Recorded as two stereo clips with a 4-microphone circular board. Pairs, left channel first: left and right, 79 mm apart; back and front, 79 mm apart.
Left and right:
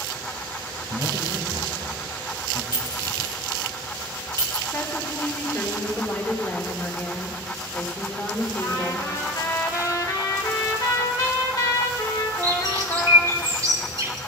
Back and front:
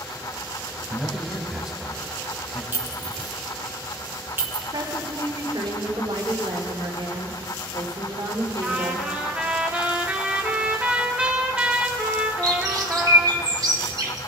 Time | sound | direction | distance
0.9 | a man speaking | 80° right | 2.5 m
2.7 | a clink | 60° right | 2.0 m
4.7 | a woman speaking | 25° left | 6.5 m
8.6 | a trumpet | 70° left | 2.0 m
12.4 | a bird | 40° right | 1.3 m